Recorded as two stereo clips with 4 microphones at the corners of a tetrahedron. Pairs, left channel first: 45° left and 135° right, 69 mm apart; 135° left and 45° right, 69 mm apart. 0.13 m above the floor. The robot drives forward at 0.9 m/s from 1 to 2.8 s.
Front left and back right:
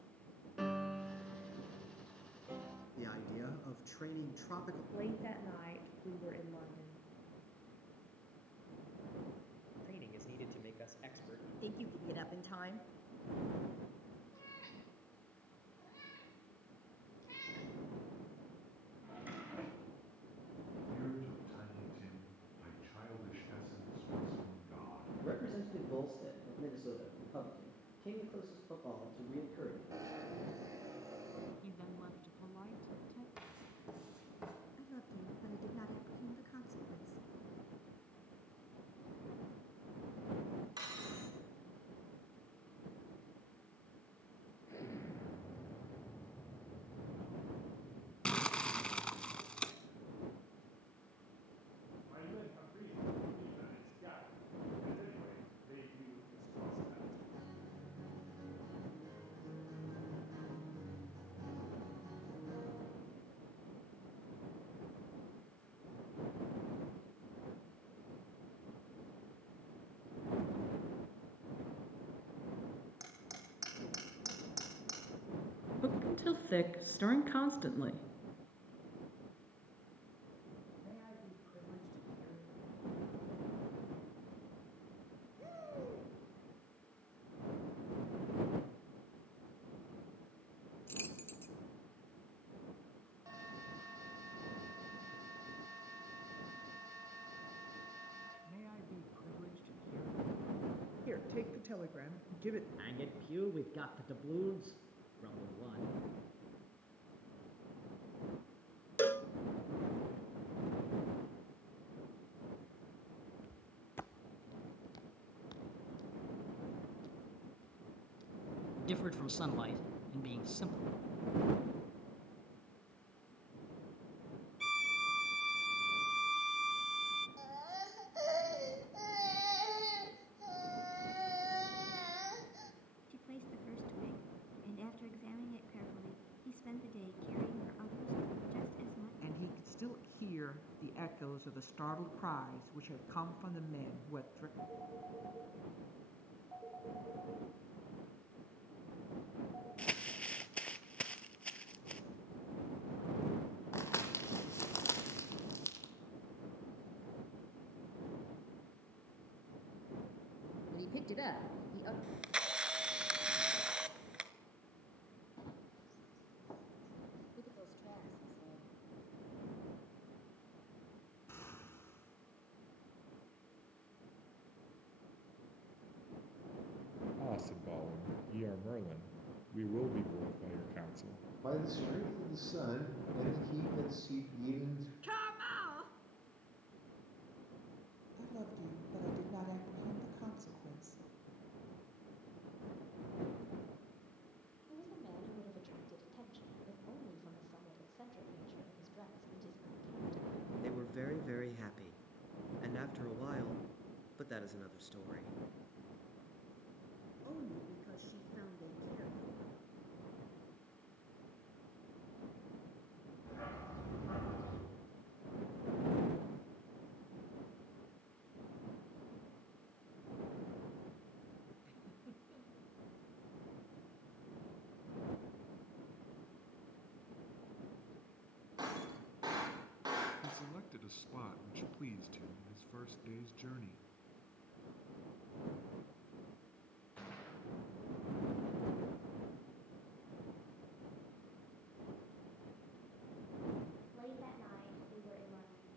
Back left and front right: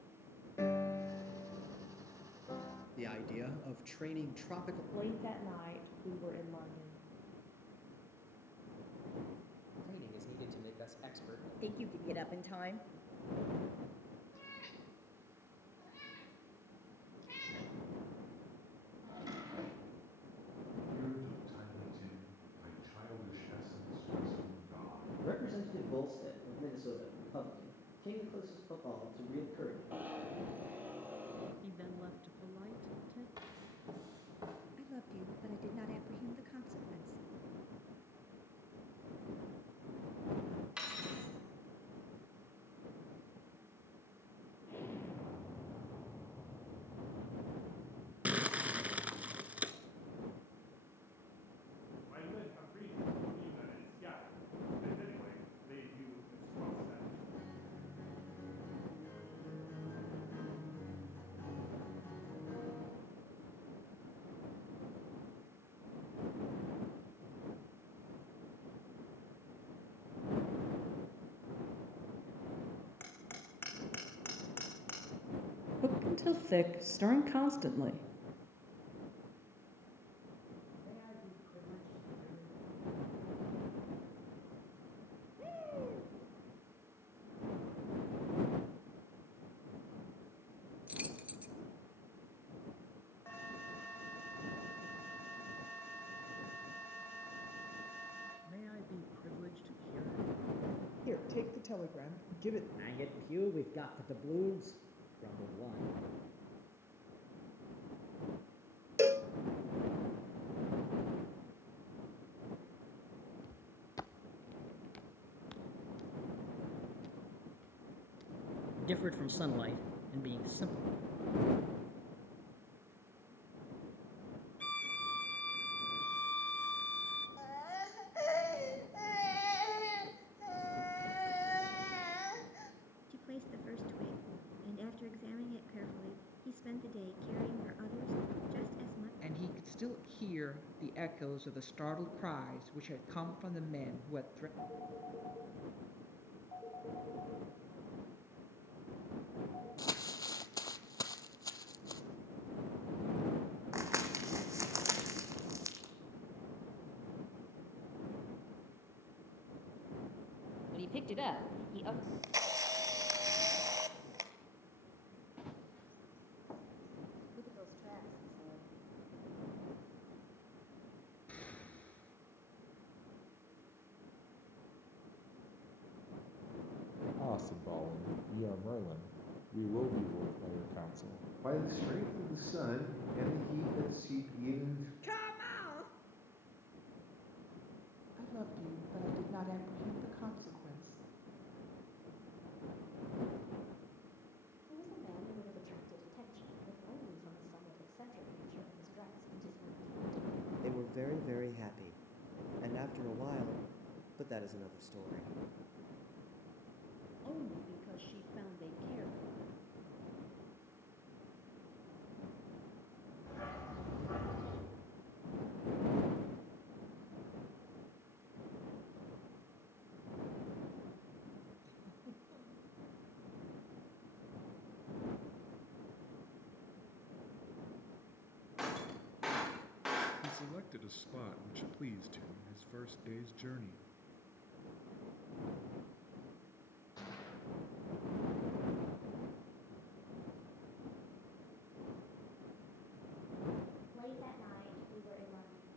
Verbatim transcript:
The idea of training tropical... Late that night, we were in London. Training is needed to make us expert. Think you can get up in time? Representative Volstead of Minnesota, Republican, came the closest football to real courage. He then left a polite tip. I loved you, but I did not apprehend the consequence. My men have reason to believe that it's Gap. And anyway, they do with Miss Volstead. Cook until thick, stirring constantly. Here, take the telegram. Give it. Hang it, Pew. We've got the doubloons. Grumbled one. Differed from sunlight in being simple. Still hear the echoes of the startled cries which had come from the men who had threatened. When he picked it up, he up. Look at those tracks. Ah, said Balin, ye are Merlin. We will be ruled by your counsel. By the strength of the sun, and the heat that seeped even... Come out! I loved you, but I did not apprehend the consequence. He was a man who would have attracted attention, if only from the somewhat eccentric nature of his dress and his unkempt. They were very, very happy. And after a while, but that is another story. Only because she found they cared for her. He selected a spot which pleased him his first day's journey. Late that night, we were in London.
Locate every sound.
0.6 s a piano: 140° left, 0.7 m; by 2.9 s 170° left, 2 m
3.0 s a man speaking: 60° left, 2.5 m
4.9 s a woman speaking: 95° left, 3.5 m
9.8 s a man speaking: 100° left, 3.5 m
11.6 s a woman speaking: 90° left, 1.8 m
14.3 s a cat meowing: 90° left, 5 m
19.0 s a drawer: 65° right, 7.5 m
20.9 s a man speaking: 65° right, 9.5 m
25.2 s a man speaking: 135° left, 7 m
29.9 s a zipper: 105° right, 2.5 m
31.6 s a woman speaking: straight ahead, 1.6 m
33.4 s writing: 55° right, 7.5 m
34.8 s a woman speaking: 35° left, 1.5 m
40.8 s cutlery clinking: 120° right, 8 m
44.7 s an explosion: 85° left, 2.5 m
48.2 s crumpling: 10° right, 1.6 m
52.1 s a man speaking: 165° right, 8.5 m
57.3 s a guitar: 165° right, 9.5 m
73.0 s hammering: 170° right, 7 m
75.8 s a woman speaking: 5° right, 2.5 m
80.8 s a man speaking: 145° left, 8 m
85.4 s a shout: 105° right, 3 m
90.9 s keys jangling: 15° left, 1.1 m
93.2 s an alarm: 170° right, 6.5 m
98.5 s a man speaking: 155° right, 1.1 m
101.1 s a woman speaking: 170° left, 2 m
102.8 s a man speaking: 160° left, 1.8 m
109.0 s a cowbell: 5° right, 0.7 m
113.4 s footsteps: 160° left, 0.7 m; by 118.3 s 50° left, 5.5 m
118.8 s a man speaking: 20° right, 1.2 m
124.6 s a violin: 140° left, 1.5 m
127.4 s a baby crying: 170° right, 2.5 m
133.1 s a woman speaking: 90° left, 1.3 m
139.2 s a woman speaking: 70° left, 1.3 m
144.6 s a phone ringing: 140° left, 8 m
149.8 s crumpling: 120° left, 1.0 m
153.7 s crumpling: 5° right, 1.9 m
160.7 s a woman speaking: 60° left, 2.5 m
162.0 s a camera shutter: 60° right, 1.2 m
165.4 s running footsteps: 25° left, 0.5 m; by 168.3 s 95° left, 4 m
167.3 s a woman speaking: 10° left, 5 m
171.3 s an explosion: 80° left, 0.7 m
177.2 s a man speaking: 140° left, 2.5 m
181.4 s a man speaking: 105° right, 7 m
185.0 s a shout: 165° left, 1.9 m
188.2 s a woman speaking: 105° right, 4 m
194.7 s a woman speaking: 135° left, 6.5 m
200.6 s a man speaking: 45° right, 1.9 m
207.2 s a woman speaking: 160° right, 2.5 m
213.3 s a dog barking: 100° left, 8.5 m
221.7 s a giggle: 60° right, 3 m
228.6 s breaking glass: 125° right, 9 m
230.2 s a man speaking: 90° left, 1.6 m
237.0 s a gunshot: 120° left, 8 m
243.9 s a woman speaking: 165° left, 7 m